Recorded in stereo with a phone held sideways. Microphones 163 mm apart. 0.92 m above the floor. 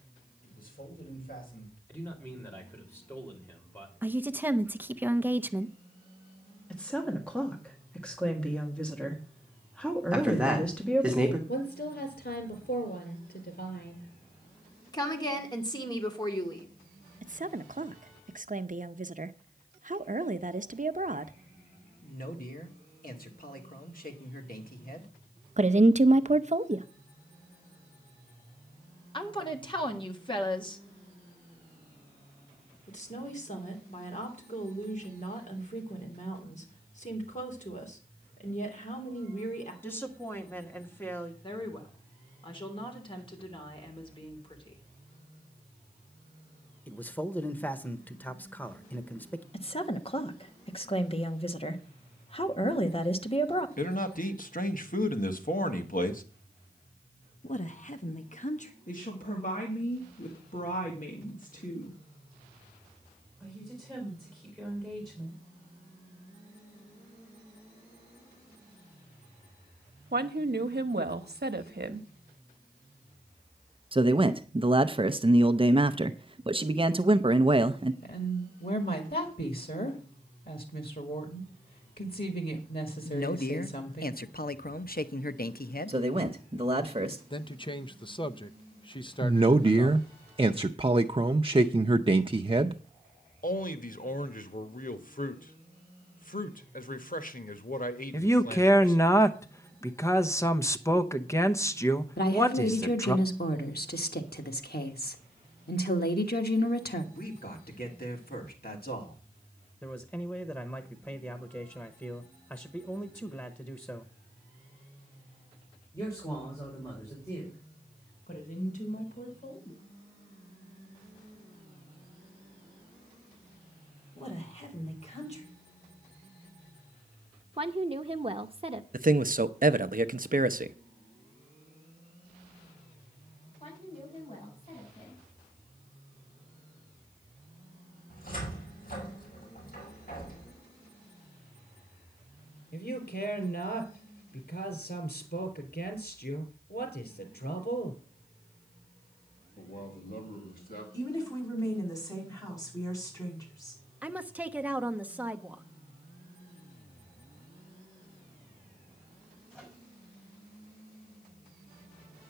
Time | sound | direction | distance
0.4 | a man speaking | 55° left (ahead or behind) | 5 m
1.9 | a man speaking | 15° left (ahead or behind) | 3 m
4.0 | a woman speaking | 10° right (ahead or behind) | 0.6 m
6.7 | a woman speaking | 5° left (ahead or behind) | 1.7 m
10.1 | a man speaking | 5° right (ahead or behind) | 1.7 m
11.5 | a woman speaking | 70° left (ahead or behind) | 4 m
14.9 | a woman speaking | 25° left (ahead or behind) | 2 m
17.2 | a woman speaking | 50° right (ahead or behind) | 0.7 m
22.0 | a man speaking | 55° left (ahead or behind) | 2 m
25.6 | a woman speaking | 45° right (ahead or behind) | 0.6 m
29.1 | a woman speaking | 30° left (ahead or behind) | 1.5 m
32.9 | a woman speaking | 45° left (ahead or behind) | 3 m
39.8 | a woman speaking | 10° left (ahead or behind) | 1.8 m
41.4 | a woman speaking | 30° left (ahead or behind) | 3 m
46.9 | a man speaking | 10° left (ahead or behind) | 0.9 m
49.5 | a woman speaking | 35° left (ahead or behind) | 1.1 m
53.8 | a man speaking | 55° left (ahead or behind) | 1.4 m
57.4 | a woman speaking | 45° left (ahead or behind) | 0.8 m
58.9 | a woman speaking | 50° left (ahead or behind) | 2 m
63.4 | a woman speaking | centre (ahead or behind) | 3.5 m
70.1 | a woman speaking | 70° right (ahead or behind) | 1.0 m
73.9 | a man speaking | 30° right (ahead or behind) | 0.5 m
78.0 | a woman speaking | 60° left (ahead or behind) | 1.6 m
83.0 | a man speaking | 60° left (ahead or behind) | 0.6 m
85.9 | a man speaking | 35° right (ahead or behind) | 0.9 m
87.3 | a man speaking | 30° left (ahead or behind) | 0.7 m
89.2 | a man speaking | 30° right (ahead or behind) | 0.5 m
93.4 | a man speaking | 55° left (ahead or behind) | 1.1 m
98.1 | a man speaking | 15° left (ahead or behind) | 0.8 m
102.2 | a woman speaking | 65° left (ahead or behind) | 1.4 m
107.1 | a man speaking | 60° left (ahead or behind) | 2.5 m
109.8 | a man speaking | 10° left (ahead or behind) | 0.9 m
115.9 | a man speaking | 20° left (ahead or behind) | 4 m
118.3 | a woman speaking | 45° left (ahead or behind) | 5 m
124.2 | a woman speaking | 40° left (ahead or behind) | 4 m
127.6 | a woman speaking | 35° right (ahead or behind) | 0.6 m
128.9 | a man speaking | 55° right (ahead or behind) | 0.6 m
133.6 | a woman speaking | 40° left (ahead or behind) | 5.5 m
138.1 | a cupboard door | 55° left (ahead or behind) | 5.5 m
142.7 | a man speaking | 70° left (ahead or behind) | 3.5 m
149.6 | a man speaking | 60° left (ahead or behind) | 4.5 m
150.9 | a woman speaking | 20° left (ahead or behind) | 5.5 m
154.0 | a woman speaking | 10° right (ahead or behind) | 0.8 m
159.5 | a microwave | 5° left (ahead or behind) | 6 m